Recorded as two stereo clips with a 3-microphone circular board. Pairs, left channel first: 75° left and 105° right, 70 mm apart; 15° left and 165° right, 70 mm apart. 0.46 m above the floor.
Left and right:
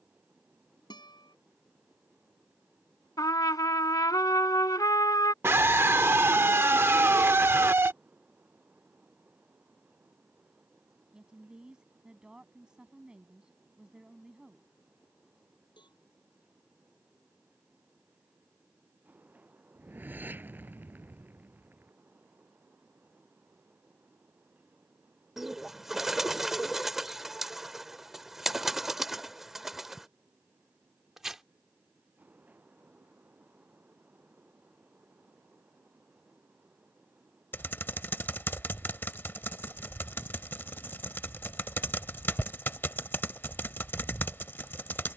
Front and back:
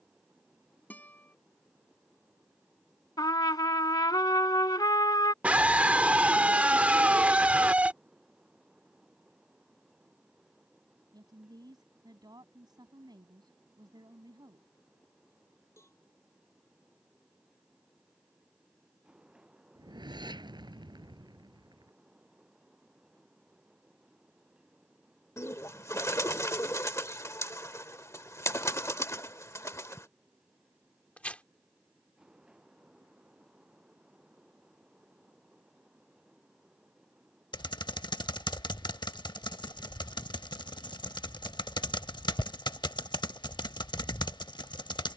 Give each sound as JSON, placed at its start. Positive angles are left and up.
{"t": 0.9, "sound": "a guitar", "azimuth_deg": 85}
{"t": 3.2, "sound": "a trumpet", "azimuth_deg": 40}
{"t": 5.4, "sound": "a scream", "azimuth_deg": -110}
{"t": 11.1, "sound": "a woman speaking", "azimuth_deg": 175}
{"t": 15.8, "sound": "a cowbell", "azimuth_deg": 70}
{"t": 19.8, "sound": "a whoosh", "azimuth_deg": -170}
{"t": 25.4, "sound": "a bird", "azimuth_deg": -20}
{"t": 31.2, "sound": "tearing paper", "azimuth_deg": -25}
{"t": 37.5, "sound": "typing on a keyboard", "azimuth_deg": 10}